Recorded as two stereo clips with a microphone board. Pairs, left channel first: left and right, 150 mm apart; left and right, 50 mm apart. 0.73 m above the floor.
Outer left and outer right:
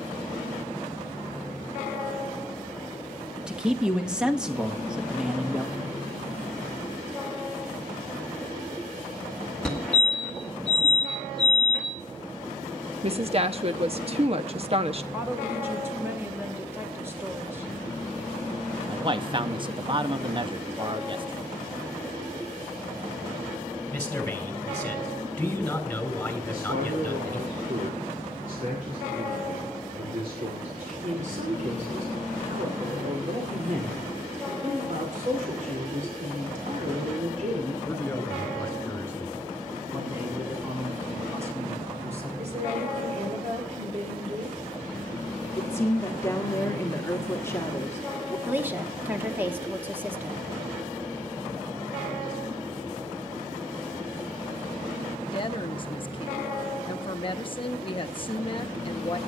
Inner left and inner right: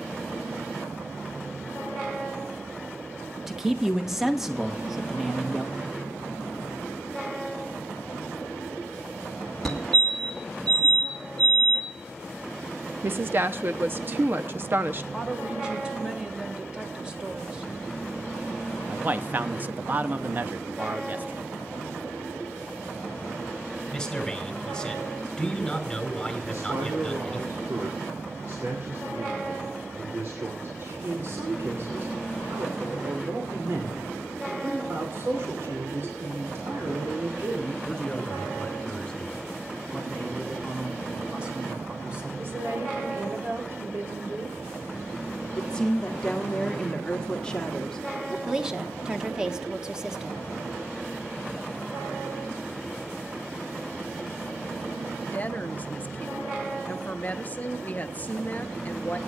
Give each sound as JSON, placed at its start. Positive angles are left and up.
{"t": 3.5, "sound": "a man speaking", "side_deg": -5, "distance_m": 1.0}
{"t": 9.7, "sound": "a fire alarm", "side_deg": 5, "distance_m": 1.9}
{"t": 13.0, "sound": "a woman speaking", "side_deg": -45, "distance_m": 0.7}
{"t": 15.1, "sound": "a woman speaking", "side_deg": -15, "distance_m": 2.5}
{"t": 18.9, "sound": "a man speaking", "side_deg": -35, "distance_m": 0.5}
{"t": 23.9, "sound": "a man speaking", "side_deg": 10, "distance_m": 3.0}
{"t": 26.5, "sound": "a man speaking", "side_deg": -65, "distance_m": 2.5}
{"t": 31.0, "sound": "a man speaking", "side_deg": -55, "distance_m": 2.5}
{"t": 37.9, "sound": "a man speaking", "side_deg": 15, "distance_m": 4.5}
{"t": 39.9, "sound": "a man speaking", "side_deg": -20, "distance_m": 7.0}
{"t": 42.4, "sound": "a woman speaking", "side_deg": -50, "distance_m": 3.5}
{"t": 45.6, "sound": "a woman speaking", "side_deg": 15, "distance_m": 1.5}
{"t": 48.5, "sound": "a woman speaking", "side_deg": -15, "distance_m": 1.2}
{"t": 55.3, "sound": "a woman speaking", "side_deg": 35, "distance_m": 0.8}